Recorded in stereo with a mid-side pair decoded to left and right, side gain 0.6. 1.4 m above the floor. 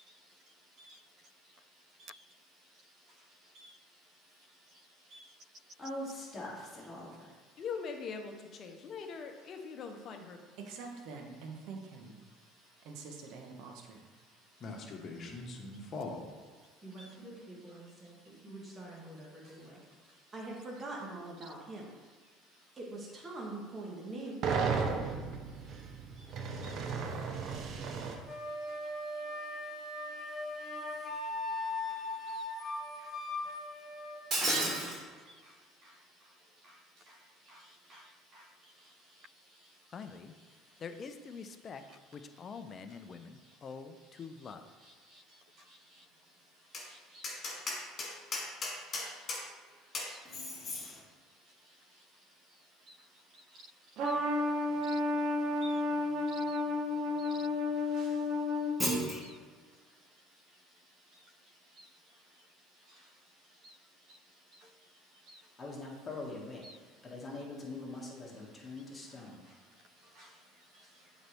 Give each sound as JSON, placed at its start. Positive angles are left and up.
{"t": 5.8, "sound": "a woman speaking", "azimuth_deg": 15, "distance_m": 2.5}
{"t": 7.6, "sound": "a woman speaking", "azimuth_deg": 50, "distance_m": 0.9}
{"t": 10.6, "sound": "a woman speaking", "azimuth_deg": -65, "distance_m": 1.1}
{"t": 14.6, "sound": "a man speaking", "azimuth_deg": 45, "distance_m": 1.3}
{"t": 16.8, "sound": "a woman speaking", "azimuth_deg": -20, "distance_m": 3.0}
{"t": 20.3, "sound": "a woman speaking", "azimuth_deg": -25, "distance_m": 1.4}
{"t": 24.4, "sound": "a sliding door", "azimuth_deg": -50, "distance_m": 0.7}
{"t": 28.3, "sound": "a flute", "azimuth_deg": 10, "distance_m": 1.8}
{"t": 34.3, "sound": "breaking glass", "azimuth_deg": -45, "distance_m": 2.5}
{"t": 39.9, "sound": "a man speaking", "azimuth_deg": 40, "distance_m": 0.5}
{"t": 46.7, "sound": "tapping", "azimuth_deg": 40, "distance_m": 2.5}
{"t": 50.2, "sound": "keys jangling", "azimuth_deg": 30, "distance_m": 1.8}
{"t": 54.0, "sound": "a trumpet", "azimuth_deg": -60, "distance_m": 1.1}
{"t": 58.8, "sound": "a clunk", "azimuth_deg": 5, "distance_m": 1.6}
{"t": 65.6, "sound": "a man speaking", "azimuth_deg": 25, "distance_m": 1.9}